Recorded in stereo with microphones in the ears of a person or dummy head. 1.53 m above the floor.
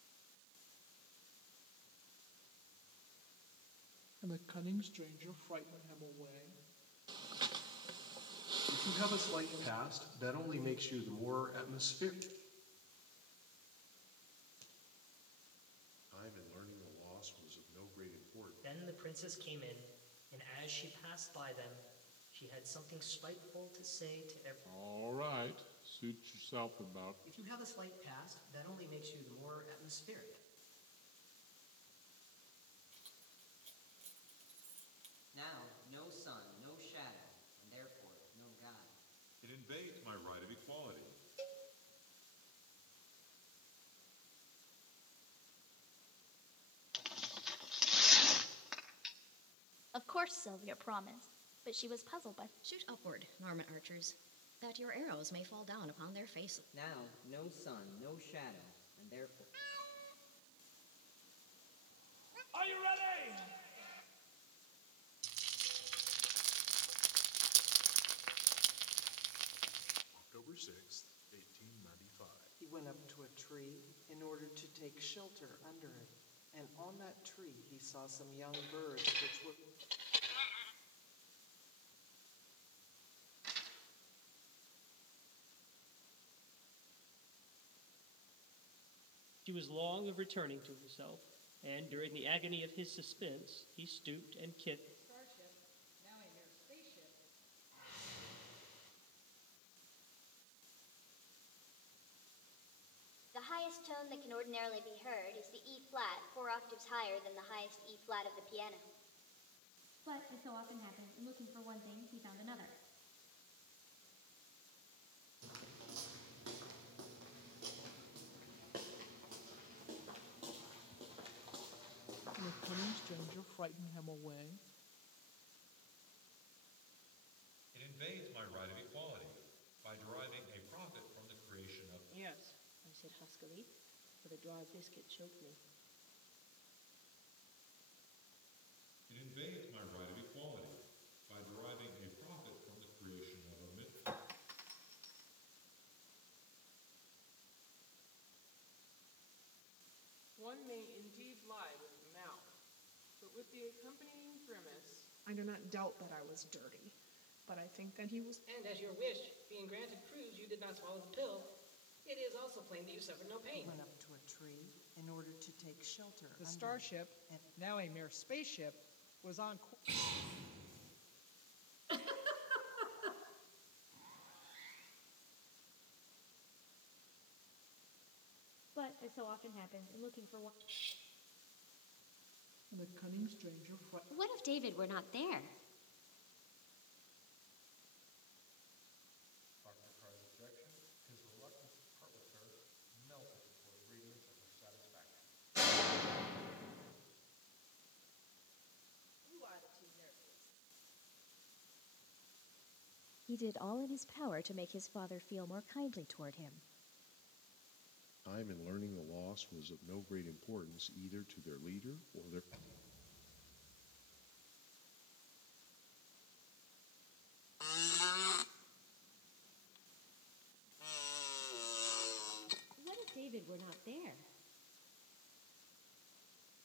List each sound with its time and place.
4.2 s a woman speaking: 20° right (ahead or behind), 1.6 m; by 6.6 s 40° right (ahead or behind), 4 m
7.1 s breathing: 20° right (ahead or behind), 1.4 m
8.7 s a man speaking: 25° right (ahead or behind), 4.5 m
12.2 s a finger snap: 80° right, 6 m
16.1 s a man speaking: 65° right (ahead or behind), 4 m
18.6 s a man speaking: 75° right (ahead or behind), 6.5 m
24.6 s a man speaking: 20° right (ahead or behind), 1.2 m
27.2 s a man speaking: 65° right (ahead or behind), 5.5 m
32.9 s keys jangling: 35° right (ahead or behind), 1.8 m
35.3 s a man speaking: 85° right, 7.5 m
39.4 s a man speaking: 80° right, 2.5 m
41.4 s a cowbell: 20° right (ahead or behind), 5 m
46.9 s tearing paper: 5° right (ahead or behind), 1.7 m
49.9 s a woman speaking: 10° right (ahead or behind), 1.4 m
52.6 s a woman speaking: 55° right (ahead or behind), 1.2 m
56.7 s a man speaking: 45° left (ahead or behind), 2.0 m
59.5 s a cat meowing: 45° right (ahead or behind), 1.5 m
62.5 s a shout: 30° right (ahead or behind), 3.5 m
65.2 s frying: 60° right (ahead or behind), 0.7 m
70.1 s a man speaking: 65° left (ahead or behind), 2.5 m
72.6 s a woman speaking: 5° left (ahead or behind), 4 m
78.5 s a dropped coin: 40° right (ahead or behind), 9.5 m
80.3 s a cat meowing: 35° left (ahead or behind), 1.5 m
83.4 s crumpling: 55° right (ahead or behind), 4 m
89.5 s a man speaking: 25° right (ahead or behind), 1.5 m
94.9 s a woman speaking: 50° right (ahead or behind), 5 m
97.7 s a whoosh: 55° right (ahead or behind), 7.5 m
103.3 s a woman speaking: centre (ahead or behind), 4.5 m
110.0 s a woman speaking: 25° right (ahead or behind), 3.5 m
115.4 s footsteps: 65° right (ahead or behind), 4.5 m; by 123.4 s 15° right (ahead or behind), 4 m
122.4 s a woman speaking: 25° left (ahead or behind), 1.0 m
127.7 s a man speaking: 40° right (ahead or behind), 7.5 m
132.1 s a woman speaking: 35° right (ahead or behind), 2 m
139.1 s a man speaking: 35° right (ahead or behind), 8 m
143.9 s a clink: 15° right (ahead or behind), 0.9 m
150.4 s a woman speaking: 15° right (ahead or behind), 5 m
155.3 s a woman speaking: 50° right (ahead or behind), 1.6 m
158.5 s a man speaking: 35° right (ahead or behind), 4.5 m
163.5 s a woman speaking: 65° left (ahead or behind), 3 m
166.4 s a woman speaking: 40° left (ahead or behind), 1.2 m
169.8 s an explosion: 30° right (ahead or behind), 4.5 m
171.9 s a giggle: 20° right (ahead or behind), 4 m
173.9 s a zipper: 35° right (ahead or behind), 7 m
178.8 s a woman speaking: 30° left (ahead or behind), 1.2 m
180.6 s cutlery clinking: 60° right (ahead or behind), 3.5 m
182.7 s a woman speaking: 75° right (ahead or behind), 2.5 m
184.1 s a woman speaking: 85° left, 1.5 m
189.6 s a man speaking: 20° right (ahead or behind), 7.5 m
195.6 s a door slam: 20° right (ahead or behind), 5.5 m
199.2 s a woman speaking: 40° right (ahead or behind), 4.5 m
203.3 s a woman speaking: 10° left (ahead or behind), 0.5 m
208.2 s a man speaking: 40° left (ahead or behind), 0.8 m
212.5 s an explosion: 20° right (ahead or behind), 7 m
217.6 s a squeak: 20° left (ahead or behind), 0.8 m
222.8 s a woman speaking: 35° right (ahead or behind), 1.2 m